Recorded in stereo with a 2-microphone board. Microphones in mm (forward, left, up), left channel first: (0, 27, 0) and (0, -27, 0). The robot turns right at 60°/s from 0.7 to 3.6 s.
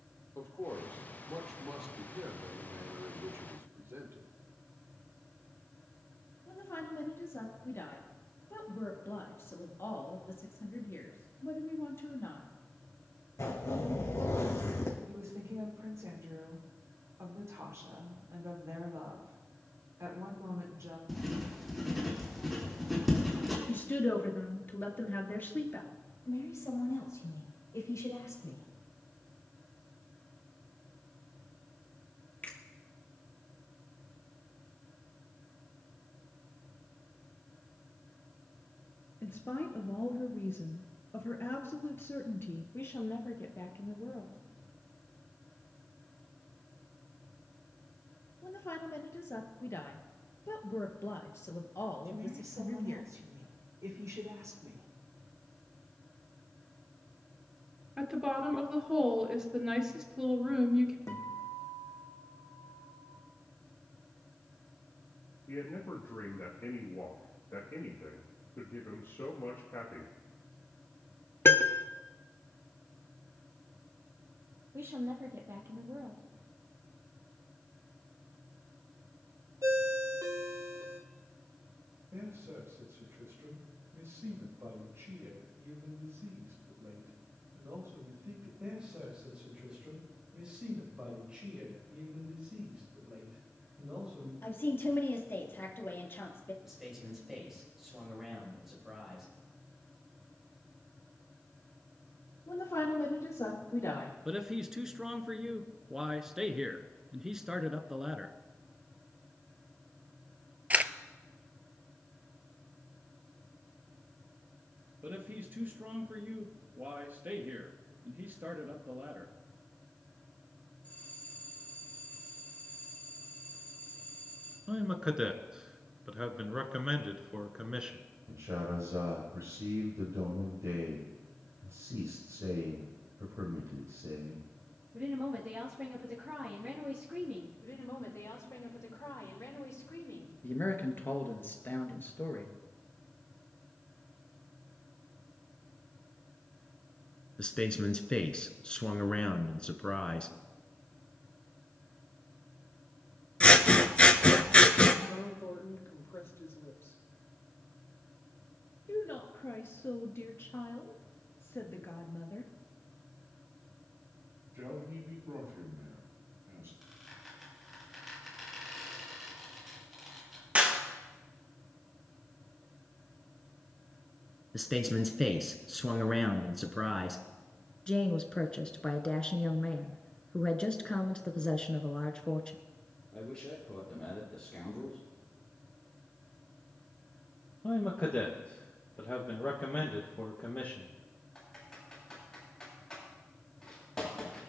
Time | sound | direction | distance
0.3 | a man speaking | 125° left | 3.5 m
6.5 | a woman speaking | 55° left (ahead or behind) | 3 m
13.4 | a zipper | 80° left | 4 m
15.1 | a woman speaking | 65° right (ahead or behind) | 6.5 m
21.1 | writing | centre (ahead or behind) | 4.5 m
23.7 | a woman speaking | 40° left (ahead or behind) | 2 m
26.2 | a woman speaking | 70° left (ahead or behind) | 5 m
32.4 | a finger snap | 30° left (ahead or behind) | 3 m
39.2 | a woman speaking | 45° left (ahead or behind) | 1.6 m
42.7 | a woman speaking | 55° left (ahead or behind) | 2 m
48.4 | a woman speaking | 60° left (ahead or behind) | 2 m
52.0 | a woman speaking | 75° right (ahead or behind) | 5 m
58.0 | a woman speaking | 10° right (ahead or behind) | 2.5 m
61.1 | a guitar | 60° left (ahead or behind) | 2.5 m
65.5 | a man speaking | 65° left (ahead or behind) | 3 m
71.5 | a piano | 45° left (ahead or behind) | 0.6 m
74.7 | a woman speaking | 55° right (ahead or behind) | 3 m
79.6 | a ringtone | 65° right (ahead or behind) | 2 m
82.1 | a man speaking | 60° right (ahead or behind) | 7.5 m
88.6 | a man speaking | 20° right (ahead or behind) | 8.5 m
94.4 | a woman speaking | 45° left (ahead or behind) | 3 m
96.6 | a man speaking | 5° right (ahead or behind) | 8 m
102.5 | a woman speaking | 75° left (ahead or behind) | 4.5 m
104.2 | a man speaking | 10° right (ahead or behind) | 1.1 m
110.7 | a camera shutter | 30° right (ahead or behind) | 0.5 m
115.0 | a man speaking | 40° right (ahead or behind) | 2 m
120.8 | a bell | 30° left (ahead or behind) | 4 m
124.7 | a man speaking | 15° right (ahead or behind) | 1.2 m
128.3 | a man speaking | 65° right (ahead or behind) | 4.5 m
134.9 | a woman speaking | 40° right (ahead or behind) | 4 m
137.6 | a woman speaking | 70° left (ahead or behind) | 4.5 m
140.4 | a man speaking | 45° left (ahead or behind) | 1.9 m
147.4 | a man speaking | 20° left (ahead or behind) | 1.0 m
153.4 | scissors | 25° left (ahead or behind) | 0.9 m
155.1 | a woman speaking | 55° left (ahead or behind) | 3 m
158.9 | a woman speaking | 55° left (ahead or behind) | 2 m
164.5 | a man speaking | 50° right (ahead or behind) | 7.5 m
166.8 | a squeak | 5° right (ahead or behind) | 7.5 m
170.6 | a clap | 25° right (ahead or behind) | 2 m
174.5 | a man speaking | centre (ahead or behind) | 1.1 m
177.9 | a woman speaking | 20° left (ahead or behind) | 1.2 m
183.1 | a man speaking | 15° left (ahead or behind) | 4 m
187.6 | a man speaking | 35° left (ahead or behind) | 2 m
191.3 | typing on a keyboard | 10° left (ahead or behind) | 8 m